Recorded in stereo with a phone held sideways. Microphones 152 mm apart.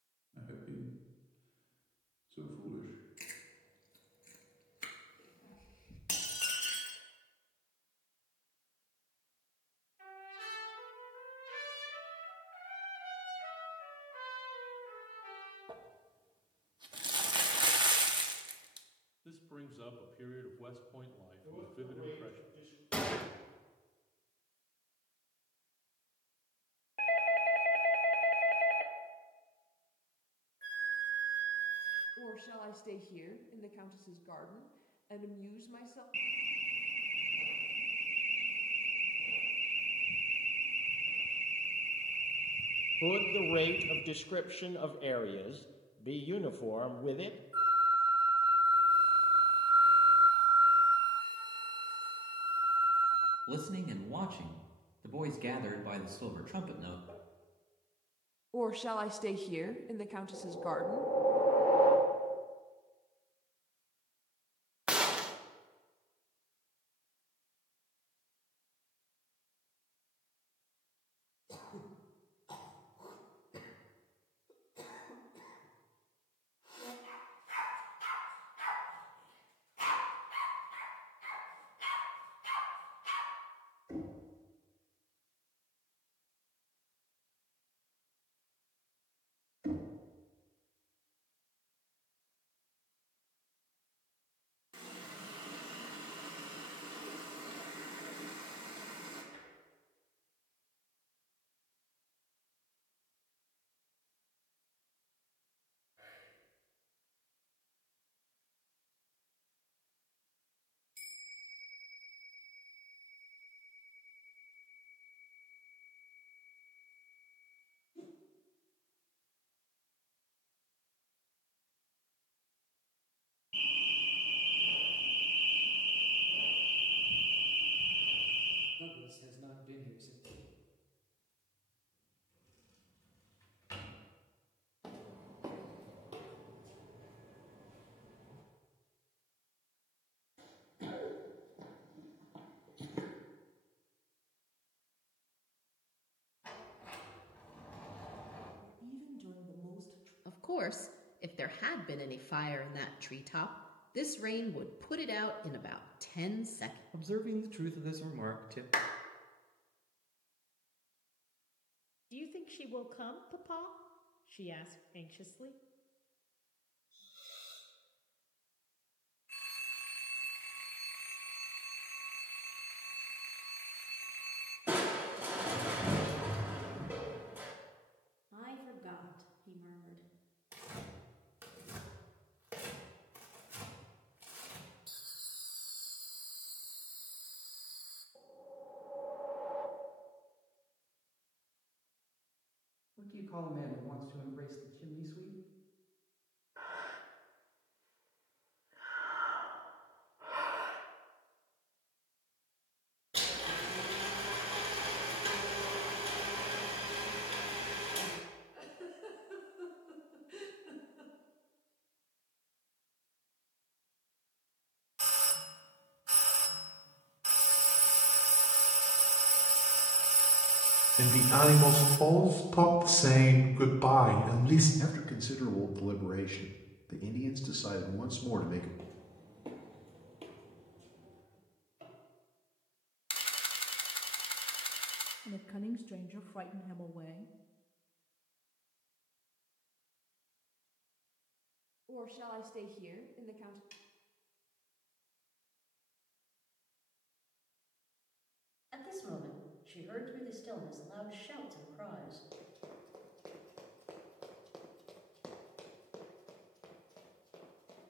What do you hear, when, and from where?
0.3 s a man speaking: 55° right (ahead or behind), 2.5 m
3.2 s chewing: 65° left (ahead or behind), 1.1 m
6.1 s dishes clattering: 55° left (ahead or behind), 1.1 m
10.0 s a trumpet: 80° right, 4.5 m
15.7 s crumpling: 30° right (ahead or behind), 0.9 m
19.2 s a man speaking: centre (ahead or behind), 1.4 m
21.4 s a man speaking: 85° right, 3.5 m
22.9 s a gunshot: 5° left (ahead or behind), 0.8 m
27.0 s a doorbell: 65° left (ahead or behind), 0.7 m
30.6 s a flute: 55° right (ahead or behind), 1.6 m
32.2 s a woman speaking: 70° left (ahead or behind), 0.8 m
36.1 s an alarm: 50° right (ahead or behind), 0.6 m
43.0 s a man speaking: 40° left (ahead or behind), 0.6 m
47.5 s a flute: 30° right (ahead or behind), 1.1 m
53.5 s a man speaking: 70° right (ahead or behind), 1.0 m
57.1 s crumpling: 15° right (ahead or behind), 1.5 m
58.5 s a woman speaking: centre (ahead or behind), 0.5 m
60.3 s a whoosh: 75° left (ahead or behind), 1.9 m
64.9 s a gunshot: 10° right (ahead or behind), 0.7 m
71.5 s throat clearing: 30° left (ahead or behind), 1.3 m
77.0 s a dog barking: 65° left (ahead or behind), 4.5 m
83.9 s knocking: 25° right (ahead or behind), 3 m
89.6 s knocking: 85° right, 1.6 m
94.7 s a running tap: 35° right (ahead or behind), 1.7 m
99.3 s tapping: 50° left (ahead or behind), 2.5 m
106.0 s whispering: 20° right (ahead or behind), 1.0 m
111.0 s a bell: 70° right (ahead or behind), 2.5 m
118.0 s a whoosh: 65° left (ahead or behind), 2.5 m
123.5 s an alarm: 65° left (ahead or behind), 3.5 m
128.8 s a man speaking: 50° right (ahead or behind), 2.5 m
130.2 s a drawer: 20° left (ahead or behind), 3 m
134.8 s footsteps: centre (ahead or behind), 2.5 m; by 138.4 s 70° right (ahead or behind), 5 m
140.4 s running footsteps: 70° right (ahead or behind), 3.5 m; by 143.2 s 10° right (ahead or behind), 1.2 m
146.4 s a sliding door: 10° left (ahead or behind), 1.8 m
148.6 s a woman speaking: 40° right (ahead or behind), 1.6 m
150.2 s a woman speaking: 80° left, 0.5 m
156.9 s a man speaking: 85° right, 0.7 m
158.7 s a clap: 65° left (ahead or behind), 0.8 m
162.1 s a woman speaking: 60° left (ahead or behind), 0.6 m
166.9 s a hiss: 75° right (ahead or behind), 3.5 m
169.3 s a phone ringing: 15° left (ahead or behind), 1.4 m
174.7 s crushing: 15° right (ahead or behind), 1.7 m
178.3 s a woman speaking: 65° right (ahead or behind), 1.6 m
180.5 s tearing paper: 15° right (ahead or behind), 1.7 m
184.9 s laughter: 30° right (ahead or behind), 1.1 m
188.2 s a whoosh: centre (ahead or behind), 1.0 m
193.0 s a man speaking: 20° left (ahead or behind), 2.5 m
196.6 s breathing: 20° right (ahead or behind), 0.9 m
203.1 s a blender: 40° right (ahead or behind), 2.5 m
208.5 s a giggle: 5° right (ahead or behind), 3 m
215.0 s a doorbell: 50° right (ahead or behind), 0.6 m
221.0 s a man speaking: 15° left (ahead or behind), 1.5 m
224.8 s a man speaking: 30° left (ahead or behind), 1.2 m
228.8 s footsteps: 20° right (ahead or behind), 1.6 m; by 231.2 s 50° right (ahead or behind), 2.0 m
231.3 s a drawer: 65° right (ahead or behind), 3 m
233.1 s a camera shutter: 35° left (ahead or behind), 0.7 m
235.2 s a woman speaking: 15° left (ahead or behind), 0.6 m
241.9 s a woman speaking: 65° right (ahead or behind), 1.1 m
243.7 s a snare drum: 60° left (ahead or behind), 1.2 m
248.7 s a woman speaking: centre (ahead or behind), 3 m
252.3 s running footsteps: 40° right (ahead or behind), 2 m; by 257.9 s 40° left (ahead or behind), 2.5 m